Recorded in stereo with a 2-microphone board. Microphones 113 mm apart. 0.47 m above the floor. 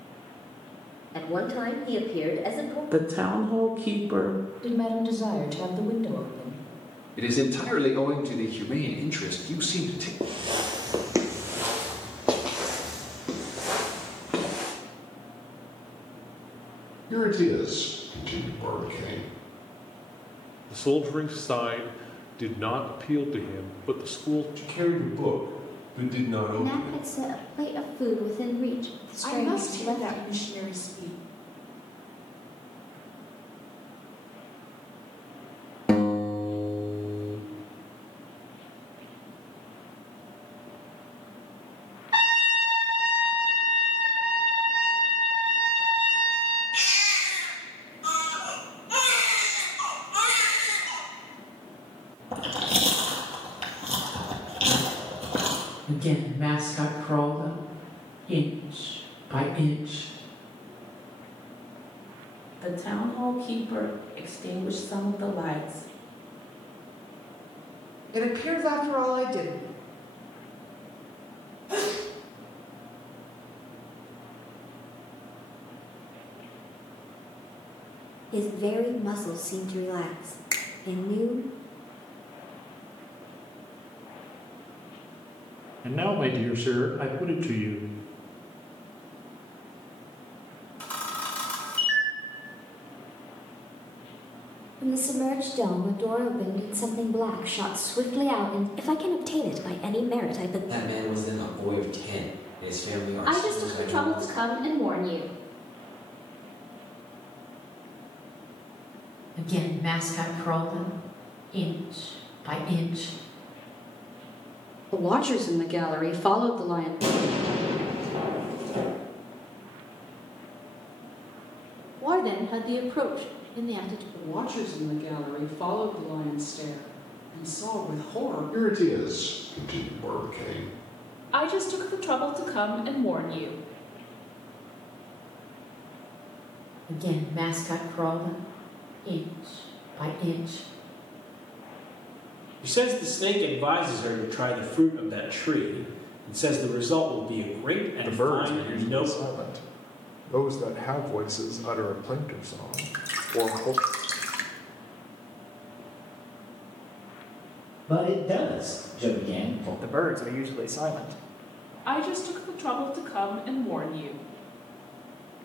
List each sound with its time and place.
1.1 s a woman speaking: 30° left (ahead or behind), 1.0 m
2.9 s a woman speaking: 20° right (ahead or behind), 0.7 m
4.6 s a woman speaking: 5° left (ahead or behind), 1.7 m
7.2 s a man speaking: 15° left (ahead or behind), 1.1 m
10.2 s footsteps: 55° right (ahead or behind), 0.7 m; by 14.7 s 5° left (ahead or behind), 2.5 m
17.1 s a man speaking: 55° left (ahead or behind), 2.5 m
20.7 s a man speaking: 10° left (ahead or behind), 0.7 m
24.6 s a man speaking: 55° right (ahead or behind), 2 m
26.6 s a woman speaking: 25° left (ahead or behind), 1.1 m
29.2 s a woman speaking: 30° left (ahead or behind), 1.5 m
35.9 s a guitar: 5° left (ahead or behind), 1.2 m
42.1 s a trumpet: 40° right (ahead or behind), 2.5 m
46.7 s a baby crying: 60° left (ahead or behind), 2.0 m
52.3 s chewing: 65° right (ahead or behind), 1.8 m
55.9 s a woman speaking: 10° right (ahead or behind), 3.5 m
62.6 s a woman speaking: 20° left (ahead or behind), 3 m
68.1 s a woman speaking: 40° right (ahead or behind), 1.5 m
71.7 s a sneeze: 15° right (ahead or behind), 2.5 m
78.3 s a woman speaking: 35° left (ahead or behind), 0.9 m
80.5 s a finger snap: 35° left (ahead or behind), 0.7 m
85.8 s a man speaking: 20° right (ahead or behind), 1.0 m
90.8 s a camera shutter: 15° left (ahead or behind), 1.6 m
94.8 s a woman speaking: 20° right (ahead or behind), 1.3 m
98.8 s a woman speaking: 5° left (ahead or behind), 1.0 m
100.7 s a man speaking: 55° right (ahead or behind), 3 m
103.3 s a woman speaking: 45° right (ahead or behind), 1.0 m
109.4 s a woman speaking: 5° left (ahead or behind), 3.5 m
114.9 s a woman speaking: 5° left (ahead or behind), 1.1 m
117.0 s an explosion: 70° right (ahead or behind), 1.3 m
122.0 s a woman speaking: 40° right (ahead or behind), 1.0 m
124.1 s a woman speaking: 50° left (ahead or behind), 1.2 m
128.5 s a man speaking: 30° left (ahead or behind), 1.6 m
131.3 s a woman speaking: 55° left (ahead or behind), 1.2 m
136.9 s a woman speaking: 45° right (ahead or behind), 2.5 m
142.6 s a man speaking: 45° right (ahead or behind), 1.5 m
148.1 s a man speaking: 25° left (ahead or behind), 0.9 m
152.7 s dripping: 20° right (ahead or behind), 0.7 m
157.9 s a man speaking: 10° left (ahead or behind), 3 m
159.8 s a man speaking: 20° right (ahead or behind), 0.7 m
161.9 s a woman speaking: 15° left (ahead or behind), 1.3 m